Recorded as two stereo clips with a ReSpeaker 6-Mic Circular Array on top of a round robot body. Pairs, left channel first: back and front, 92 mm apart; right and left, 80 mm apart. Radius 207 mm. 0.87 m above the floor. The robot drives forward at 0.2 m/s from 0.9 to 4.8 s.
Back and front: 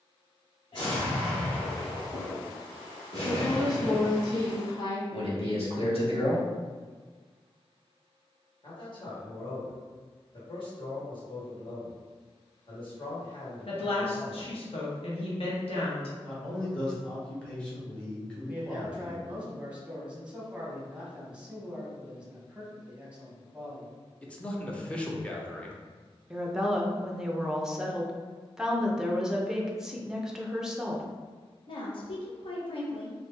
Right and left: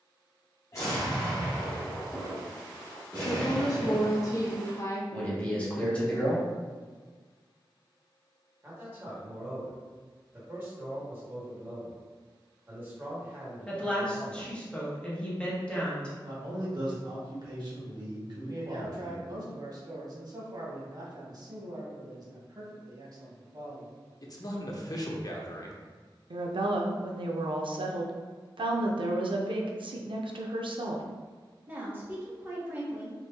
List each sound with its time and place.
0.7 s an explosion: 140° right, 0.8 m; by 4.2 s 160° right, 1.3 m
3.2 s a woman speaking: 130° right, 1.2 m; by 5.0 s 140° right, 1.4 m
5.1 s a man speaking: 160° right, 1.4 m
8.6 s a man speaking: 155° left, 1.8 m
13.7 s a woman speaking: 165° right, 1.2 m
16.2 s a man speaking: 100° left, 1.5 m
18.5 s a man speaking: 75° left, 1.4 m
24.2 s a man speaking: 105° right, 0.9 m
26.3 s a woman speaking: 85° left, 0.6 m
31.7 s a woman speaking: 160° left, 1.2 m